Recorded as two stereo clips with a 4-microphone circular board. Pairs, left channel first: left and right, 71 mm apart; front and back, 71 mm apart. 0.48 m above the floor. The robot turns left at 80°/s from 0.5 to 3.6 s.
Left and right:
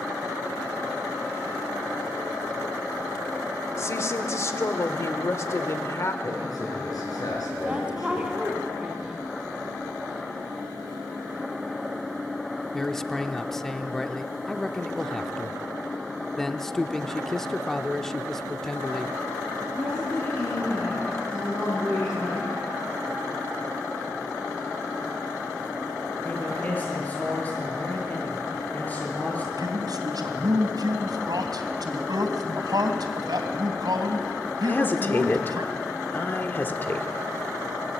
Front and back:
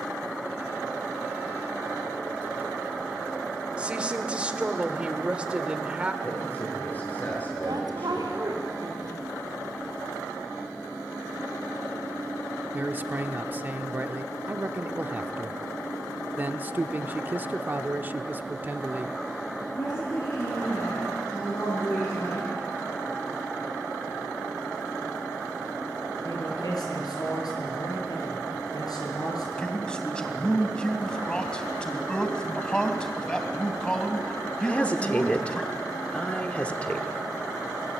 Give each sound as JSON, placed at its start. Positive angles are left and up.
{"t": 3.8, "sound": "a woman speaking", "azimuth_deg": 110, "distance_m": 1.8}
{"t": 6.2, "sound": "a man speaking", "azimuth_deg": 65, "distance_m": 8.0}
{"t": 7.6, "sound": "a woman speaking", "azimuth_deg": -165, "distance_m": 4.0}
{"t": 12.7, "sound": "a man speaking", "azimuth_deg": 170, "distance_m": 0.8}
{"t": 19.6, "sound": "a woman speaking", "azimuth_deg": 20, "distance_m": 6.5}
{"t": 26.2, "sound": "a man speaking", "azimuth_deg": 25, "distance_m": 7.5}
{"t": 29.6, "sound": "a man speaking", "azimuth_deg": -75, "distance_m": 3.0}
{"t": 34.6, "sound": "a woman speaking", "azimuth_deg": 60, "distance_m": 1.4}